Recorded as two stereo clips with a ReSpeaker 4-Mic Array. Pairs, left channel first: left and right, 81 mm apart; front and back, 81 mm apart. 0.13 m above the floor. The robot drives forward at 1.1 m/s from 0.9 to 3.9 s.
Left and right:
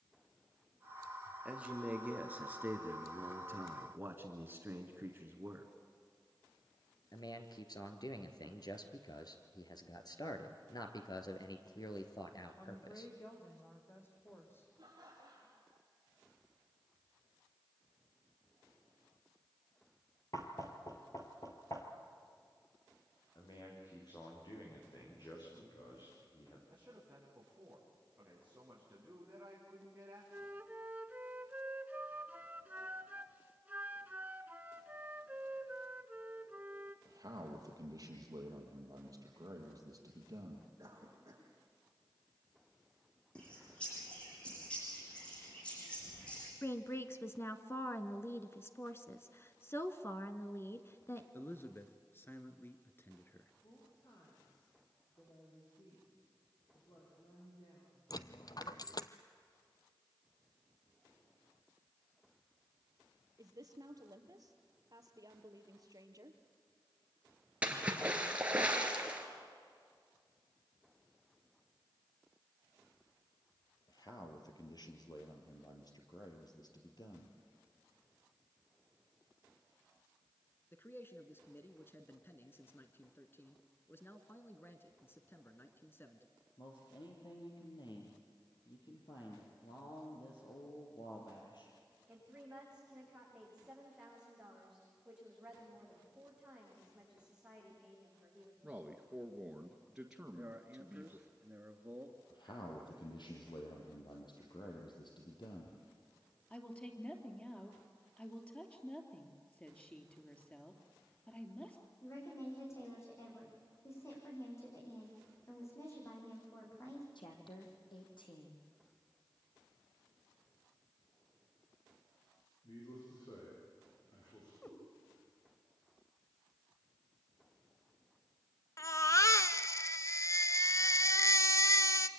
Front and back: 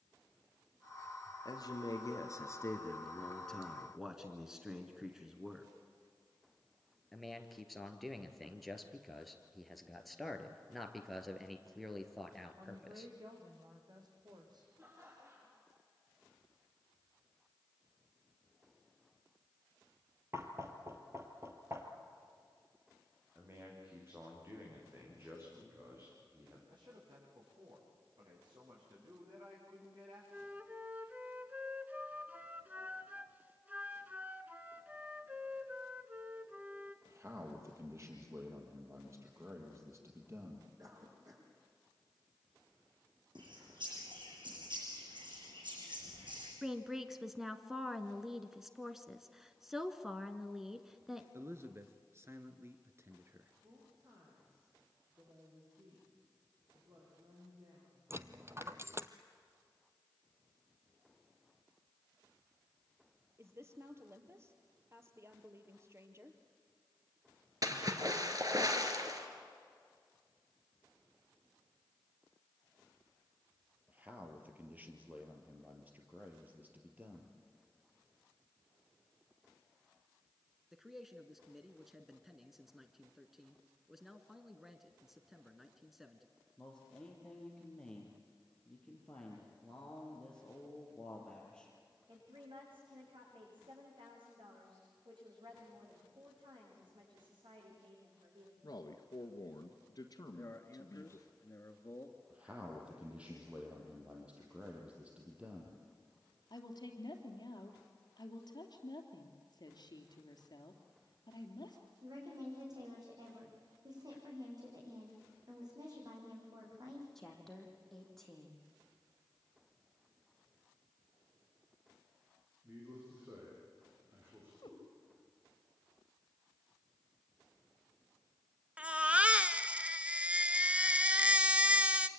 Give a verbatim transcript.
As you may guess, I stayed there a long time, watching these strange creatures work. A man keeps on doing a thing just because he has got started, not because of any clearly thought-out purpose. I'm afraid gelding are our best horse. A man keeps on doing a thing just because he has... I should have done it before, but I had so much to do that I couldn't get at it. How, with the conditions laid on him by Mister Gray, is this to be done? Brain Breeks was now far in the lead of his forces, so far in the lead that Elizabeth silently attended her. Both times that I was beat, the blood running down. Is this Mount Olympus? Asked the unbelieving stranger. How, with the conditions laid on him by Mister Gray, is this to be done? The creation of this committee, which had been pending since nineteen thirteen, was now finally granted in September nineteen seventy. Most anything you can name, you can find it along this old Wabash. In three months, Shinnecock made seven thousand dollars, which was rather more than four times as much as society gave him for doing. Raleigh, forewarned, determined there are answers, and there are revolt. How, with the conditions laid on him by Mister Gray, is this to be done? I will take nothing out. I will touch nothing, said she to herself, but I must recommend a tailor to Edward, who sent for him to the inn, and was measured by him for a plank. Chapter eighteen. Needless to say, I shall see.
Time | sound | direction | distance
1.4 | a man speaking | 20° right | 3 m
7.1 | a man speaking | 90° left | 2 m
12.6 | a woman speaking | 150° left | 5.5 m
14.8 | laughter | 125° right | 5 m
20.3 | knocking | 130° left | 2.5 m
23.4 | a man speaking | 120° left | 9.5 m
26.7 | a man speaking | 160° right | 7 m
30.3 | a flute | 135° right | 1.0 m
37.0 | a man speaking | 130° right | 4.5 m
40.8 | a cough | 140° right | 6.5 m
43.4 | a bird | 165° left | 6.5 m
46.6 | a woman speaking | 100° left | 1.3 m
51.3 | a man speaking | 140° left | 1.7 m
53.6 | a woman speaking | 130° left | 8 m
58.1 | a dropped coin | 120° left | 0.9 m
63.4 | a woman speaking | 130° right | 2.5 m
67.6 | a splash | 160° right | 2.5 m
73.9 | a man speaking | 110° left | 3.5 m
80.7 | a man speaking | 95° left | 1.5 m
86.6 | a man speaking | 80° left | 3.5 m
92.1 | a woman speaking | 170° right | 10 m
98.6 | a man speaking | 10° right | 1.7 m
100.3 | a man speaking | 40° right | 2.0 m
102.3 | a man speaking | 105° left | 4 m
106.5 | a woman speaking | 20° left | 3 m
112.0 | a woman speaking | 145° left | 9 m
117.2 | a woman speaking | 85° left | 4.5 m
122.6 | a man speaking | 115° left | 8 m
124.6 | a cat meowing | 25° left | 4 m
128.8 | a baby crying | 110° left | 0.7 m